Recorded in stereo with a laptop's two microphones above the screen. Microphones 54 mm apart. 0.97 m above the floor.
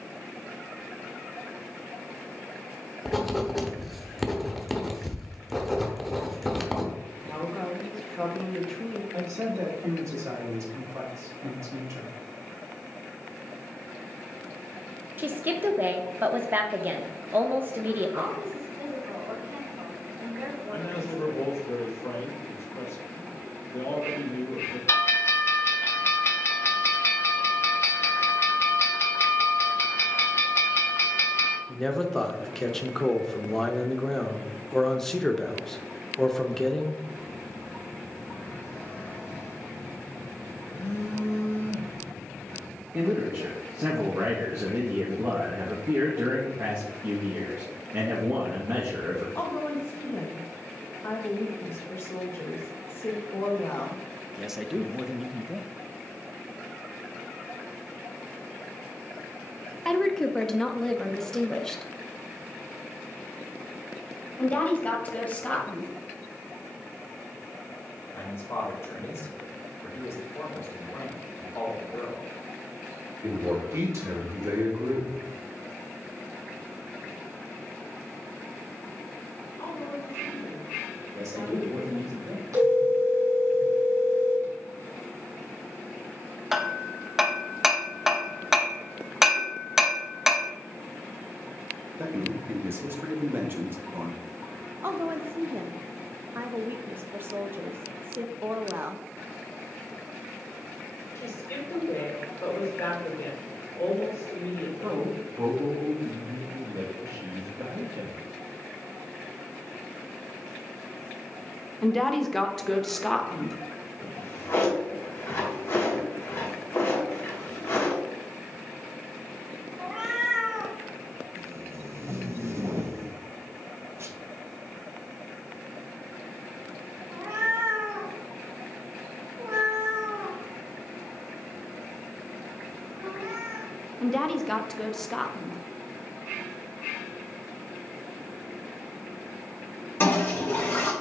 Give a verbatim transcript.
How about you struggling with truth? I've said that human society is complex in its nature. She skipped away, but was back again, almost immediately. All this is physical or chemical, and therefore... And as they were both very frank and expressive, they already knew a bit. He never thought of catching cold from lying on the ground, or on cedar boughs, or from getting... In literature, several writers of Indian blood have appeared during the past few years and have won a measure of... Although I'm human, I have a weakness for soldiers, sick or well. Yes, I do, more than you can think. Edward Cooper did not live undistinguished. And Daddy's got to go to Scotland. Ryan's father turned instantly, for he was the foremost in rank in all the world. In what detail do they agree? Yes, I do, more than you can think. Beckman, in his History of Inventions, on... Although I'm human, I have a weakness for soldiers, sick or well. She skipped away, but was back again, almost immediately. Oh, oh, oh, oh, like she's back again. And Daddy's got to go to Scotland. And Daddy's got to go to Scotland.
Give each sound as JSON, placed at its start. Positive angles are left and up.
{"t": 3.0, "sound": "writing", "side_deg": 0, "distance_m": 0.8}
{"t": 7.2, "sound": "a woman speaking", "side_deg": 10, "distance_m": 1.5}
{"t": 9.1, "sound": "a man speaking", "side_deg": -70, "distance_m": 2.0}
{"t": 15.2, "sound": "a woman speaking", "side_deg": -35, "distance_m": 0.7}
{"t": 18.1, "sound": "a woman speaking", "side_deg": -75, "distance_m": 2.5}
{"t": 20.7, "sound": "a man speaking", "side_deg": 50, "distance_m": 1.6}
{"t": 24.9, "sound": "a bell", "side_deg": 50, "distance_m": 0.8}
{"t": 31.7, "sound": "a man speaking", "side_deg": 5, "distance_m": 0.6}
{"t": 37.2, "sound": "a phone buzzing", "side_deg": 45, "distance_m": 0.9}
{"t": 42.9, "sound": "a man speaking", "side_deg": -45, "distance_m": 1.4}
{"t": 49.4, "sound": "a woman speaking", "side_deg": 45, "distance_m": 1.5}
{"t": 54.4, "sound": "a man speaking", "side_deg": -10, "distance_m": 0.6}
{"t": 59.9, "sound": "a woman speaking", "side_deg": 10, "distance_m": 0.6}
{"t": 64.4, "sound": "a woman speaking", "side_deg": 30, "distance_m": 1.1}
{"t": 68.1, "sound": "a man speaking", "side_deg": 50, "distance_m": 2.5}
{"t": 73.2, "sound": "a man speaking", "side_deg": -60, "distance_m": 2.5}
{"t": 79.6, "sound": "a woman speaking", "side_deg": 80, "distance_m": 3.5}
{"t": 81.1, "sound": "a man speaking", "side_deg": -85, "distance_m": 3.0}
{"t": 82.5, "sound": "a phone ringing", "side_deg": -85, "distance_m": 3.0}
{"t": 86.5, "sound": "hammering", "side_deg": -5, "distance_m": 0.9}
{"t": 92.0, "sound": "a man speaking", "side_deg": -40, "distance_m": 0.9}
{"t": 94.8, "sound": "a woman speaking", "side_deg": -40, "distance_m": 0.6}
{"t": 101.2, "sound": "a woman speaking", "side_deg": 55, "distance_m": 2.5}
{"t": 104.8, "sound": "a man speaking", "side_deg": -65, "distance_m": 1.5}
{"t": 111.8, "sound": "a woman speaking", "side_deg": 5, "distance_m": 0.6}
{"t": 114.0, "sound": "a drawer", "side_deg": 55, "distance_m": 2.5}
{"t": 119.8, "sound": "a cat meowing", "side_deg": -10, "distance_m": 1.7}
{"t": 121.4, "sound": "tape being pulled", "side_deg": -50, "distance_m": 0.6}
{"t": 127.1, "sound": "a cat meowing", "side_deg": -55, "distance_m": 1.7}
{"t": 134.0, "sound": "a woman speaking", "side_deg": 5, "distance_m": 0.6}
{"t": 140.0, "sound": "a toilet flushing", "side_deg": 40, "distance_m": 1.7}